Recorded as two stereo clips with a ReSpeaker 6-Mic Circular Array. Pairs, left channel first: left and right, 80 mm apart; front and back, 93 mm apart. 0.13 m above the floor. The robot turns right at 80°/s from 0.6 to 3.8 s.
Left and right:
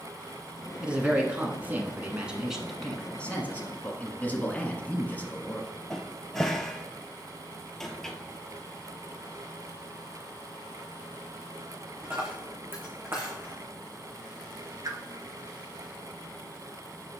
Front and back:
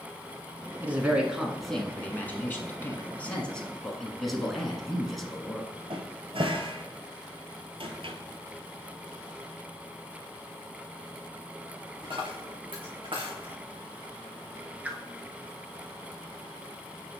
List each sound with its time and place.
0.8 s a man speaking: 150° right, 1.2 m; by 5.7 s 90° left, 1.2 m
5.9 s a cupboard door: 175° left, 1.0 m
12.0 s a dropped coin: 150° right, 2.5 m
14.8 s a whoosh: 110° right, 1.0 m